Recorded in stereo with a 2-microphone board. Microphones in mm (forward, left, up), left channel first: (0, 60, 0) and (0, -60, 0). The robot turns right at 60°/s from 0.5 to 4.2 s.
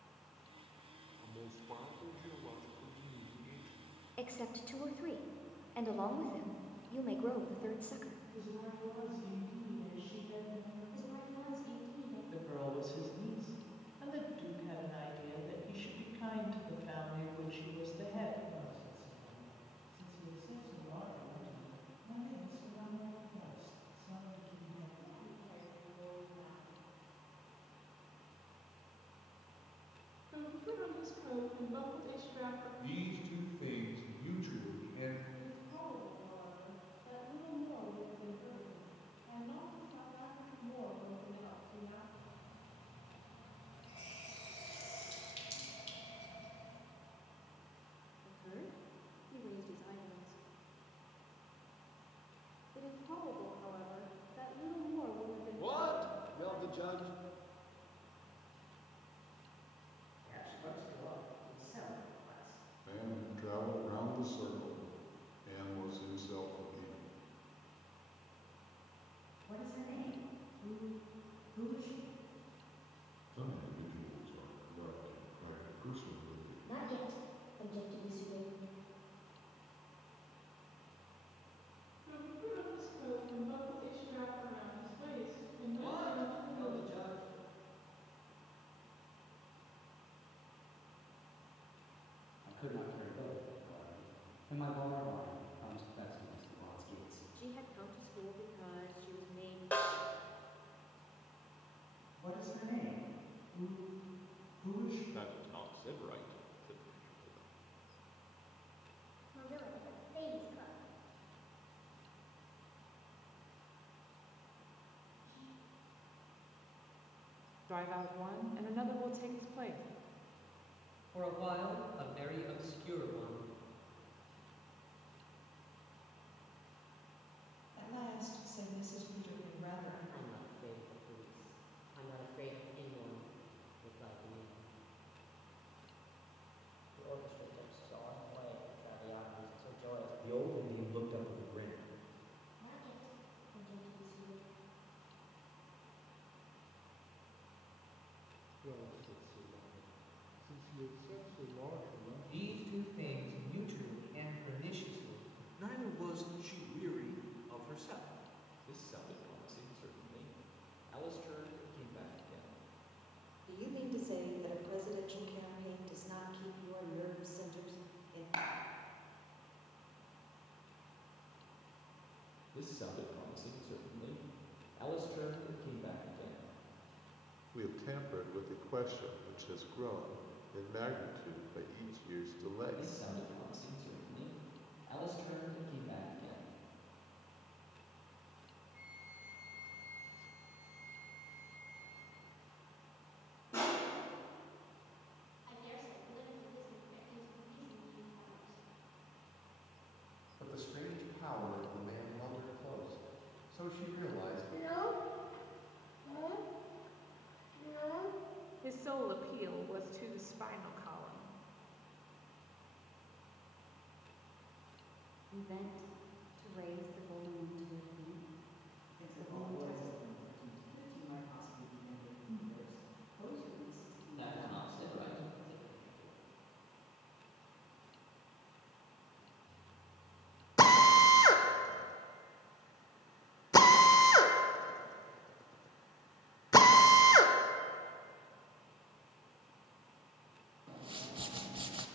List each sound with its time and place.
1.2 s a man speaking: 25° right (ahead or behind), 0.8 m; by 3.9 s 25° left (ahead or behind), 0.8 m
4.2 s a woman speaking: 15° left (ahead or behind), 0.8 m; by 8.2 s 10° left (ahead or behind), 0.8 m
8.3 s a woman speaking: 10° right (ahead or behind), 3 m
10.9 s a woman speaking: 30° left (ahead or behind), 3 m
12.3 s a woman speaking: 5° left (ahead or behind), 2.5 m
18.5 s a man speaking: 55° right (ahead or behind), 3.5 m
25.0 s a woman speaking: 40° left (ahead or behind), 2 m
30.3 s a woman speaking: 30° right (ahead or behind), 1.6 m
32.8 s a man speaking: 55° left (ahead or behind), 1.8 m
35.4 s a woman speaking: 55° left (ahead or behind), 2.5 m
42.1 s a running tap: 55° left (ahead or behind), 1.5 m
48.2 s a woman speaking: 25° left (ahead or behind), 0.8 m
52.8 s a woman speaking: 15° left (ahead or behind), 0.9 m
55.6 s a man speaking: 40° left (ahead or behind), 1.0 m
60.2 s a man speaking: 15° right (ahead or behind), 4 m
62.9 s a man speaking: 30° left (ahead or behind), 1.5 m
69.4 s a woman speaking: 25° left (ahead or behind), 3.5 m
73.3 s a man speaking: 55° right (ahead or behind), 4.5 m
76.7 s a woman speaking: 50° left (ahead or behind), 1.5 m
82.1 s a woman speaking: 35° right (ahead or behind), 4.5 m
85.8 s a man speaking: centre (ahead or behind), 3.5 m
92.5 s a man speaking: 50° left (ahead or behind), 2.5 m
97.3 s a woman speaking: 15° left (ahead or behind), 0.9 m
99.7 s a snare drum: 15° left (ahead or behind), 0.9 m
102.2 s a woman speaking: 40° left (ahead or behind), 3.5 m
105.1 s a man speaking: 15° left (ahead or behind), 0.8 m
109.3 s a woman speaking: 20° left (ahead or behind), 2.5 m
115.2 s whispering: 25° right (ahead or behind), 2.5 m
117.7 s a woman speaking: 15° right (ahead or behind), 0.8 m
121.1 s a man speaking: 5° right (ahead or behind), 2.5 m
127.8 s a woman speaking: 60° left (ahead or behind), 2.5 m
130.1 s a woman speaking: 15° left (ahead or behind), 1.0 m
137.0 s a man speaking: 50° left (ahead or behind), 1.6 m
140.2 s a man speaking: 40° right (ahead or behind), 1.5 m
142.6 s a woman speaking: 50° left (ahead or behind), 3 m
148.6 s a man speaking: 20° right (ahead or behind), 0.9 m
152.3 s a man speaking: 65° right (ahead or behind), 2 m
155.6 s a man speaking: 5° right (ahead or behind), 1.3 m
158.7 s a man speaking: 10° left (ahead or behind), 1.1 m
163.5 s a woman speaking: 45° right (ahead or behind), 1.6 m
168.3 s a clap: 45° right (ahead or behind), 2.5 m
172.5 s a man speaking: 45° left (ahead or behind), 1.0 m
177.5 s a man speaking: 30° right (ahead or behind), 0.8 m
182.8 s a man speaking: 65° left (ahead or behind), 3 m
188.7 s a flute: 15° right (ahead or behind), 2.0 m
193.5 s crushing: 20° left (ahead or behind), 3.5 m
195.5 s a woman speaking: 30° left (ahead or behind), 3.5 m
200.4 s a man speaking: 40° left (ahead or behind), 2 m
204.5 s a child speaking: 30° left (ahead or behind), 0.6 m
208.6 s a woman speaking: 20° right (ahead or behind), 0.8 m
215.3 s a woman speaking: 25° right (ahead or behind), 1.1 m
218.9 s a man speaking: 50° left (ahead or behind), 3 m
224.2 s a man speaking: 55° left (ahead or behind), 3.5 m
230.6 s a drill: 30° left (ahead or behind), 0.6 m
240.7 s a whoosh: 45° right (ahead or behind), 0.6 m